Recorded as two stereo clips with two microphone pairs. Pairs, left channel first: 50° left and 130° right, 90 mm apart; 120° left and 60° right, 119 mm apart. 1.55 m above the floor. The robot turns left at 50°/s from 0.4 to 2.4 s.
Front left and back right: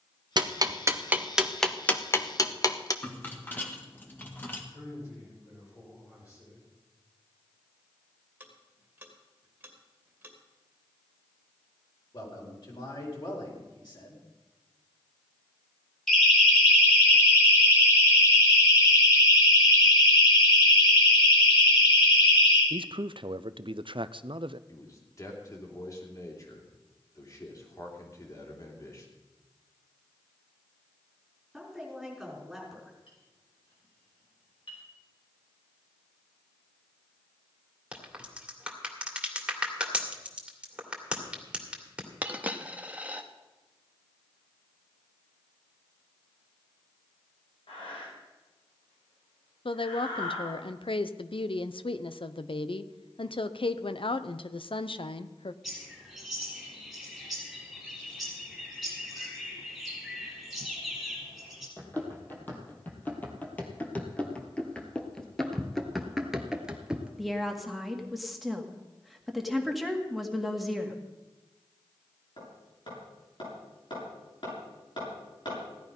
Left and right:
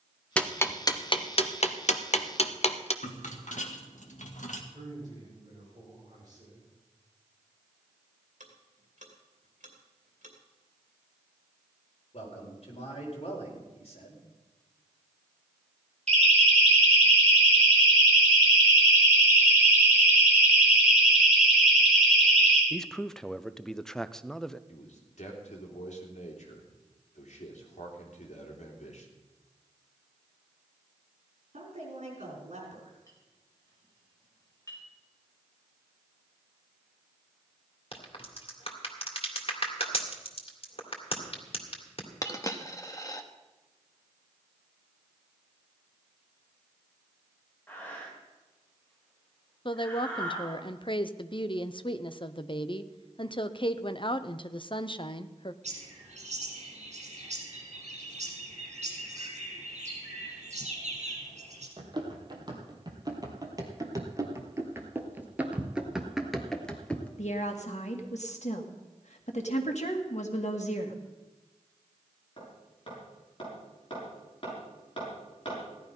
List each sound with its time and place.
0.4 s ticking: 160° right, 0.8 m; by 2.9 s 100° left, 0.8 m
3.0 s a rattle: 120° left, 1.8 m
4.7 s a man speaking: straight ahead, 7.5 m
8.4 s ticking: 60° right, 2.5 m
12.1 s a man speaking: 85° left, 4.5 m
16.1 s a siren: 30° right, 6.5 m; by 22.6 s 35° left, 7.5 m
22.7 s a man speaking: 155° right, 0.5 m
24.7 s a man speaking: 105° left, 3 m
31.5 s a woman speaking: 40° right, 5 m
33.1 s a clink: 60° left, 5.5 m
37.9 s a crack: 155° left, 2 m
42.2 s a dropped coin: 165° left, 1.1 m
47.7 s breathing: 45° left, 4 m
49.6 s a woman speaking: 75° left, 0.7 m
55.6 s a bird: 35° right, 6 m
61.8 s running footsteps: 15° right, 3 m; by 67.1 s 175° left, 1.6 m
67.2 s a woman speaking: 145° left, 1.9 m
72.4 s hammering: 75° left, 6.5 m